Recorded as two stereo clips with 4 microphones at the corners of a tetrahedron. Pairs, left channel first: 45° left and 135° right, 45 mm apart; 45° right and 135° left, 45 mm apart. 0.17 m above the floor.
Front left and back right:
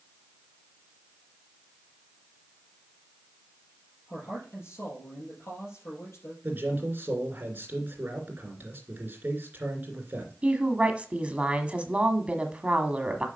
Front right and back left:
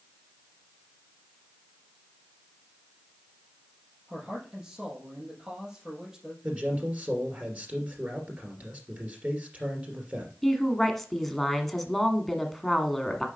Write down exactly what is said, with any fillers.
Her heart and soul were in the cause for which the... The gentle soul had stood throughout the contest with his face turned to the fen. He who writes these lines has long been a prowler about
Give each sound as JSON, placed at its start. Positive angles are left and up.
{"t": 4.1, "sound": "a man speaking", "azimuth_deg": 60, "distance_m": 4.0}
{"t": 6.4, "sound": "a man speaking", "azimuth_deg": -175, "distance_m": 2.5}
{"t": 10.4, "sound": "a woman speaking", "azimuth_deg": -125, "distance_m": 1.2}